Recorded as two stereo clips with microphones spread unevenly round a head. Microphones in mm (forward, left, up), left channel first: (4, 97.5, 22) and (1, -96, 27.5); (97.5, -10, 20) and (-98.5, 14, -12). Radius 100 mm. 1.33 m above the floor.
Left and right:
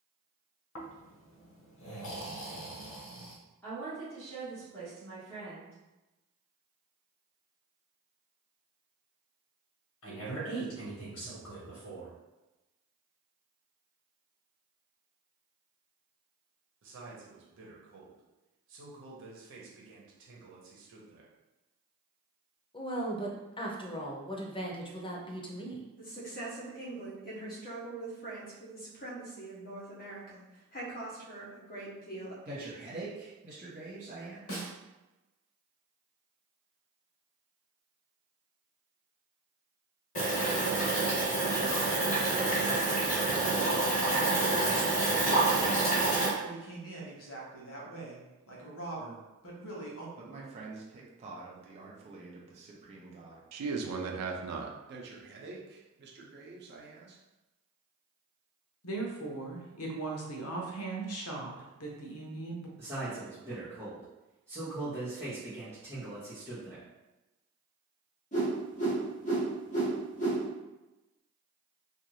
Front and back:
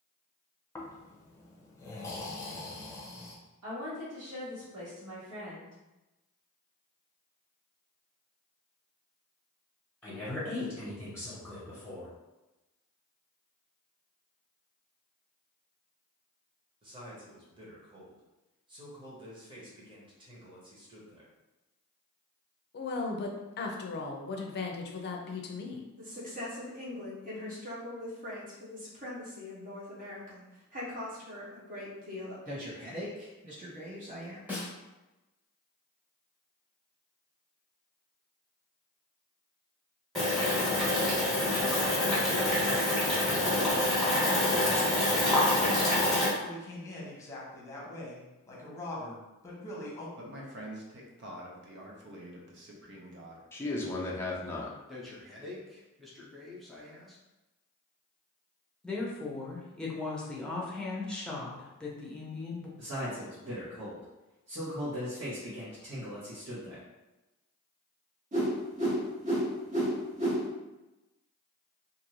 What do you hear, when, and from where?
0.8 s snoring: 65° left, 0.6 m
3.6 s a woman speaking: 170° left, 1.4 m
10.0 s a woman speaking: 70° left, 1.1 m
16.8 s a man speaking: 120° right, 1.0 m
22.7 s a woman speaking: 30° left, 0.5 m
26.0 s a woman speaking: 130° left, 1.1 m
32.5 s a man speaking: 140° right, 1.8 m
34.5 s a snare drum: 90° left, 1.1 m
40.1 s boiling: 65° left, 1.1 m
46.4 s a man speaking: 65° left, 0.8 m
50.2 s a man speaking: 150° right, 0.7 m
53.5 s a man speaking: 85° right, 0.5 m
54.9 s a man speaking: 105° right, 0.7 m
58.8 s a woman speaking: 80° left, 0.6 m
62.8 s a man speaking: 170° right, 1.0 m
68.3 s a whoosh: 125° left, 0.9 m